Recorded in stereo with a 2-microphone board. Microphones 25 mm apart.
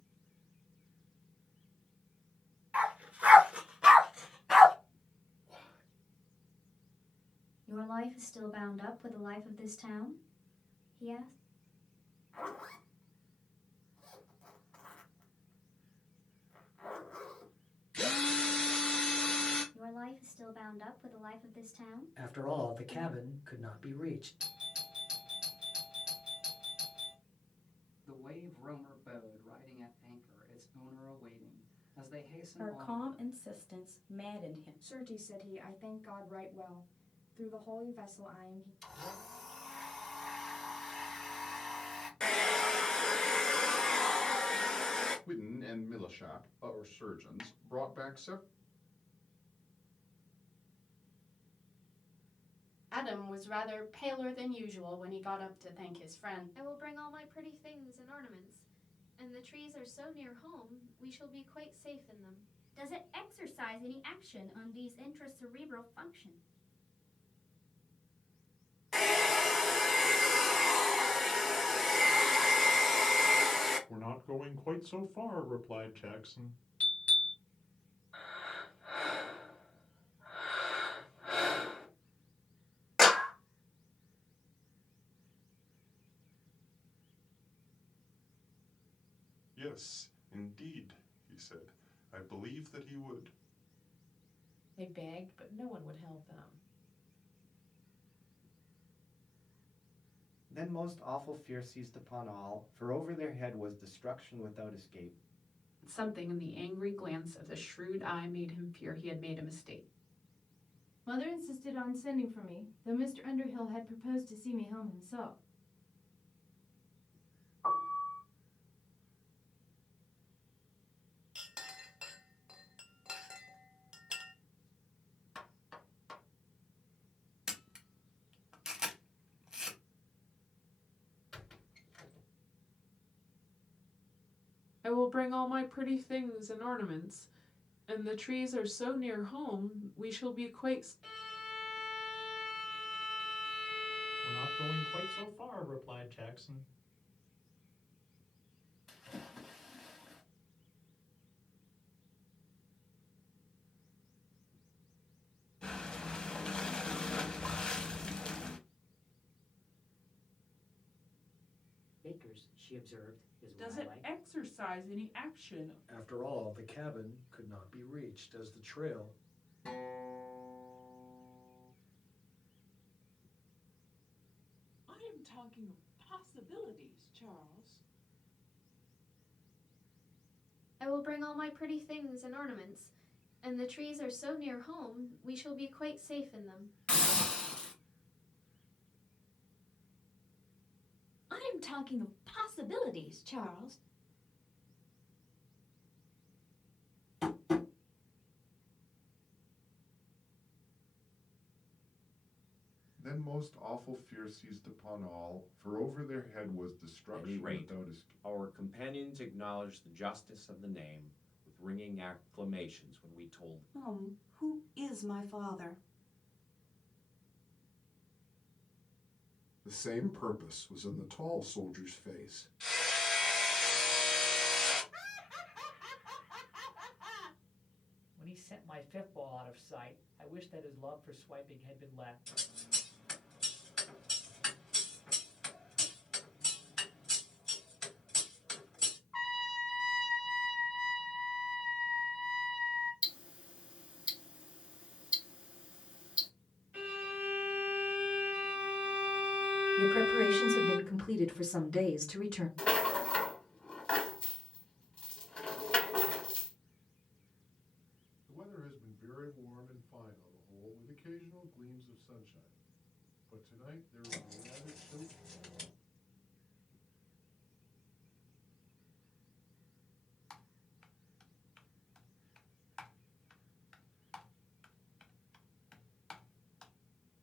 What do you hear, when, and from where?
2.7 s a dog barking: 75° right (ahead or behind), 1.1 m; by 4.7 s 5° right (ahead or behind), 1.5 m
5.5 s whispering: 5° right (ahead or behind), 1.3 m
7.7 s a woman speaking: 20° right (ahead or behind), 1.4 m
12.3 s a zipper: 40° left (ahead or behind), 1.0 m
17.9 s a drill: 40° left (ahead or behind), 1.7 m
19.7 s a woman speaking: 40° right (ahead or behind), 1.2 m
22.2 s a man speaking: 5° right (ahead or behind), 1.4 m
24.4 s a doorbell: 25° right (ahead or behind), 1.8 m
28.1 s a man speaking: 15° left (ahead or behind), 1.9 m
32.6 s a woman speaking: 25° right (ahead or behind), 1.5 m
34.8 s a woman speaking: 45° left (ahead or behind), 2.5 m
38.8 s a blender: 15° left (ahead or behind), 2 m
42.2 s a hair dryer: 35° left (ahead or behind), 0.8 m
45.3 s a man speaking: 35° left (ahead or behind), 1.7 m
47.4 s a snare drum: 25° right (ahead or behind), 0.6 m
52.9 s a woman speaking: centre (ahead or behind), 1.3 m
56.5 s a woman speaking: 20° right (ahead or behind), 1.6 m
62.8 s a woman speaking: centre (ahead or behind), 1.8 m
68.9 s a hair dryer: 5° right (ahead or behind), 1.4 m
73.9 s a man speaking: 35° left (ahead or behind), 1.1 m
76.8 s a bell: 55° left (ahead or behind), 1.4 m
78.1 s breathing: 30° left (ahead or behind), 2 m
83.0 s a clap: 10° left (ahead or behind), 0.7 m
89.6 s a man speaking: 25° left (ahead or behind), 1.2 m
94.8 s a woman speaking: 5° left (ahead or behind), 1.1 m
100.5 s a man speaking: 25° left (ahead or behind), 1.4 m
105.8 s a woman speaking: 15° left (ahead or behind), 2.5 m
111.1 s a woman speaking: 25° left (ahead or behind), 1.5 m
117.6 s a piano: 10° left (ahead or behind), 2 m
121.3 s a clink: 35° right (ahead or behind), 0.7 m
125.3 s knocking: centre (ahead or behind), 1.7 m
127.5 s a camera shutter: 25° right (ahead or behind), 0.7 m
131.3 s a squeak: 15° left (ahead or behind), 2.5 m
134.8 s a woman speaking: 15° right (ahead or behind), 1.0 m
141.0 s a violin: 20° right (ahead or behind), 1.4 m
144.2 s a man speaking: 15° left (ahead or behind), 2.5 m
148.9 s a splash: 5° left (ahead or behind), 1.3 m
155.6 s breathing: 40° left (ahead or behind), 0.6 m
162.0 s a man speaking: 20° left (ahead or behind), 2 m
163.6 s a woman speaking: 15° right (ahead or behind), 1.2 m
165.9 s a man speaking: 20° left (ahead or behind), 1.9 m
169.7 s a guitar: 45° left (ahead or behind), 1.4 m
174.9 s a woman speaking: 20° left (ahead or behind), 2 m
180.8 s a woman speaking: 30° right (ahead or behind), 1.3 m
186.9 s a hiss: 45° left (ahead or behind), 1.8 m
191.3 s a woman speaking: 30° left (ahead or behind), 1.2 m
197.2 s tapping: 10° right (ahead or behind), 1.1 m
203.0 s a man speaking: centre (ahead or behind), 0.9 m
207.1 s a man speaking: 20° right (ahead or behind), 0.9 m
213.7 s a woman speaking: 5° left (ahead or behind), 2 m
219.7 s a man speaking: 45° left (ahead or behind), 1.8 m
222.6 s hammering: 20° left (ahead or behind), 2.5 m
224.9 s laughter: 15° left (ahead or behind), 2.5 m
228.2 s a man speaking: 20° right (ahead or behind), 1.4 m
232.3 s scissors: 20° left (ahead or behind), 2.5 m
239.1 s a trumpet: 20° left (ahead or behind), 1.9 m
243.0 s ticking: 45° right (ahead or behind), 0.6 m
246.7 s a violin: 70° right (ahead or behind), 1.4 m
249.8 s a woman speaking: 40° left (ahead or behind), 2 m
252.6 s a rattle: 45° left (ahead or behind), 0.9 m
258.3 s a man speaking: 30° left (ahead or behind), 2 m
264.0 s a bird: 30° left (ahead or behind), 1.7 m
270.3 s typing on a keyboard: 30° left (ahead or behind), 0.6 m